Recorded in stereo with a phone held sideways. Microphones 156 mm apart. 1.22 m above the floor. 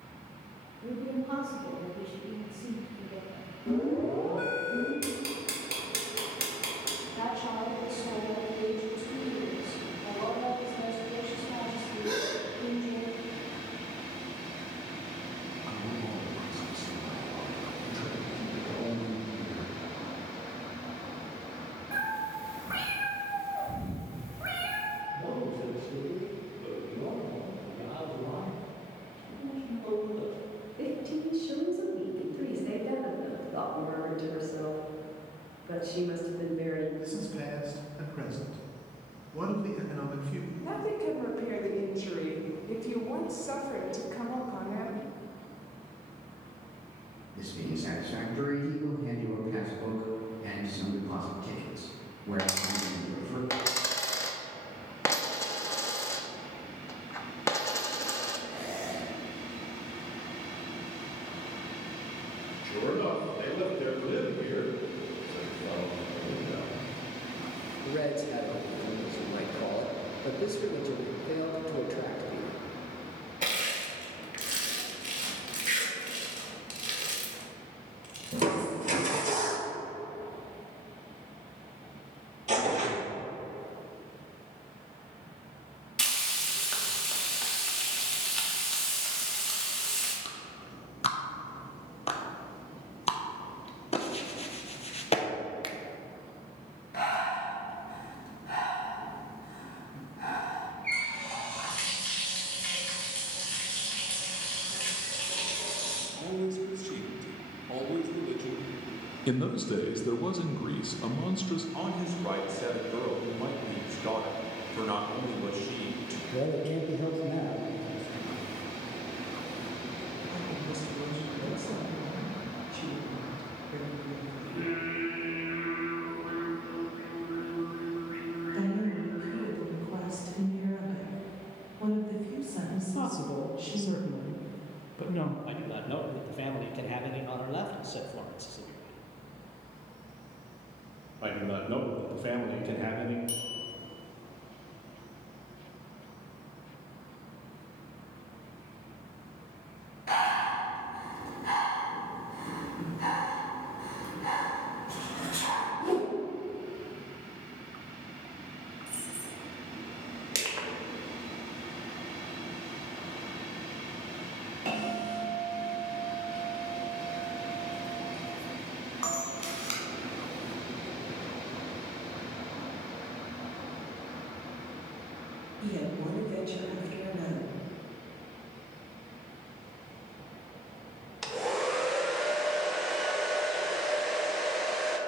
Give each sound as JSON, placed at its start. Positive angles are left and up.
{"t": 0.8, "sound": "a woman speaking", "side_deg": -40, "distance_m": 1.2}
{"t": 3.7, "sound": "an alarm", "side_deg": 30, "distance_m": 2.5}
{"t": 5.0, "sound": "ticking", "side_deg": -80, "distance_m": 1.4}
{"t": 7.1, "sound": "a woman speaking", "side_deg": 65, "distance_m": 3.0}
{"t": 12.0, "sound": "a gasp", "side_deg": -30, "distance_m": 1.5}
{"t": 15.7, "sound": "a man speaking", "side_deg": -25, "distance_m": 1.2}
{"t": 21.9, "sound": "a cat meowing", "side_deg": -20, "distance_m": 1.2}
{"t": 25.1, "sound": "a man speaking", "side_deg": -55, "distance_m": 2.5}
{"t": 30.8, "sound": "a woman speaking", "side_deg": -75, "distance_m": 2.0}
{"t": 37.0, "sound": "a man speaking", "side_deg": -5, "distance_m": 1.3}
{"t": 40.6, "sound": "a woman speaking", "side_deg": 20, "distance_m": 1.4}
{"t": 47.4, "sound": "a man speaking", "side_deg": -50, "distance_m": 1.6}
{"t": 52.4, "sound": "a dropped coin", "side_deg": 20, "distance_m": 0.6}
{"t": 58.5, "sound": "a squeak", "side_deg": -15, "distance_m": 2.0}
{"t": 62.6, "sound": "a man speaking", "side_deg": 75, "distance_m": 1.4}
{"t": 67.8, "sound": "a man speaking", "side_deg": 70, "distance_m": 0.9}
{"t": 73.4, "sound": "crushing", "side_deg": -55, "distance_m": 1.3}
{"t": 78.3, "sound": "crushing", "side_deg": -55, "distance_m": 1.3}
{"t": 82.5, "sound": "tearing paper", "side_deg": -50, "distance_m": 1.1}
{"t": 86.0, "sound": "frying", "side_deg": 5, "distance_m": 1.3}
{"t": 90.2, "sound": "a clap", "side_deg": 40, "distance_m": 0.7}
{"t": 95.6, "sound": "a finger snap", "side_deg": -35, "distance_m": 0.5}
{"t": 96.9, "sound": "breathing", "side_deg": 80, "distance_m": 1.2}
{"t": 100.8, "sound": "a running tap", "side_deg": 10, "distance_m": 1.8}
{"t": 106.2, "sound": "a man speaking", "side_deg": -55, "distance_m": 0.8}
{"t": 109.3, "sound": "a man speaking", "side_deg": 35, "distance_m": 0.6}
{"t": 111.7, "sound": "a man speaking", "side_deg": -15, "distance_m": 0.9}
{"t": 116.3, "sound": "a man speaking", "side_deg": 55, "distance_m": 1.0}
{"t": 120.3, "sound": "a woman speaking", "side_deg": -85, "distance_m": 1.7}
{"t": 124.4, "sound": "singing", "side_deg": -35, "distance_m": 1.8}
{"t": 128.5, "sound": "a woman speaking", "side_deg": -40, "distance_m": 3.0}
{"t": 132.9, "sound": "a woman speaking", "side_deg": 55, "distance_m": 0.7}
{"t": 135.4, "sound": "a man speaking", "side_deg": 45, "distance_m": 0.7}
{"t": 141.2, "sound": "a man speaking", "side_deg": -35, "distance_m": 1.0}
{"t": 143.3, "sound": "a bell", "side_deg": 60, "distance_m": 1.5}
{"t": 150.1, "sound": "breathing", "side_deg": 75, "distance_m": 2.5}
{"t": 155.8, "sound": "a whoosh", "side_deg": 55, "distance_m": 2.5}
{"t": 158.9, "sound": "keys jangling", "side_deg": -55, "distance_m": 1.1}
{"t": 160.3, "sound": "crushing", "side_deg": -25, "distance_m": 1.1}
{"t": 164.7, "sound": "a bell", "side_deg": -60, "distance_m": 1.3}
{"t": 169.0, "sound": "a camera shutter", "side_deg": 45, "distance_m": 1.6}
{"t": 175.6, "sound": "a woman speaking", "side_deg": -75, "distance_m": 1.9}
{"t": 181.2, "sound": "a hair dryer", "side_deg": 0, "distance_m": 0.8}